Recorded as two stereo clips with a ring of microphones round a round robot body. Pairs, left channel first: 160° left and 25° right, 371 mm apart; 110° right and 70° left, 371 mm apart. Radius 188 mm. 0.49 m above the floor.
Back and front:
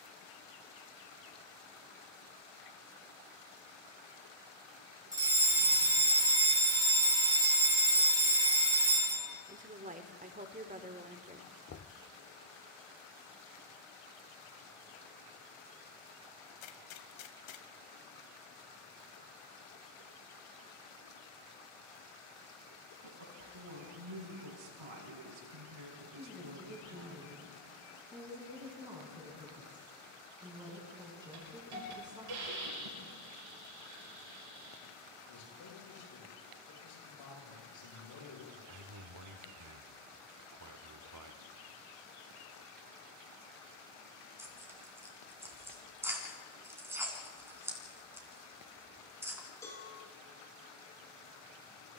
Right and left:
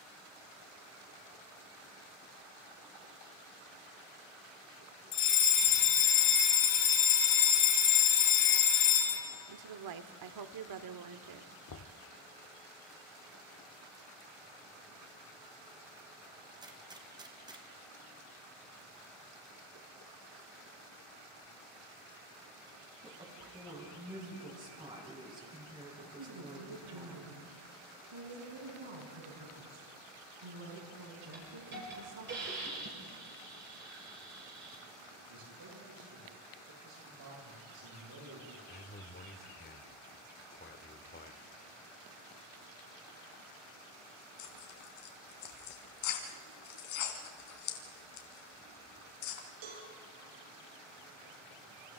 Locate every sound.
5.1 s a fire alarm: 100° right, 5 m
9.5 s a woman speaking: 45° left, 1.2 m
11.7 s knocking: 145° right, 0.8 m
16.6 s a gunshot: 145° left, 2 m
23.0 s a woman speaking: 10° right, 6 m
26.2 s a woman speaking: 55° left, 6 m
31.3 s a hiss: 5° left, 9 m
35.3 s a man speaking: 115° left, 9.5 m
38.7 s a man speaking: 50° right, 1.5 m
44.4 s tearing paper: 105° right, 3 m
49.6 s a cowbell: 75° left, 7.5 m